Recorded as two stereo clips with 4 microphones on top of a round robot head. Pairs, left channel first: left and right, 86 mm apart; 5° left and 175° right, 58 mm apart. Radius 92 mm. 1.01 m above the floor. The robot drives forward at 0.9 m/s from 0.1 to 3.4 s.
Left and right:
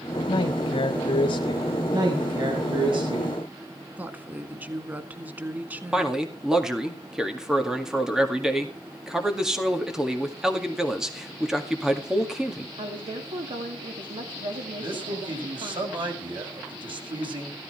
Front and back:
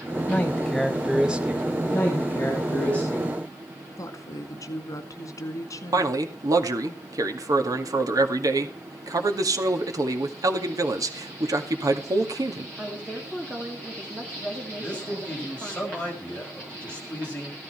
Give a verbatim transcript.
Ninth characteristic. Ninth characteristic. Thoughtfully, the Jew rubbed his dirty chin. Finally, luxury, carried further and further every day, covered the soil of Italy with elegant villas, which occupied whole kingdom. I was therefore going with as much resignation. This will give you some idea of displeasing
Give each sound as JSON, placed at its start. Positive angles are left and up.
{"t": 0.2, "sound": "a man speaking", "azimuth_deg": 65, "distance_m": 1.3}
{"t": 1.9, "sound": "a man speaking", "azimuth_deg": -55, "distance_m": 5.5}
{"t": 4.0, "sound": "a woman speaking", "azimuth_deg": -20, "distance_m": 2.0}
{"t": 5.9, "sound": "a man speaking", "azimuth_deg": -175, "distance_m": 2.0}
{"t": 12.8, "sound": "a woman speaking", "azimuth_deg": -100, "distance_m": 2.5}
{"t": 14.8, "sound": "a man speaking", "azimuth_deg": -65, "distance_m": 5.0}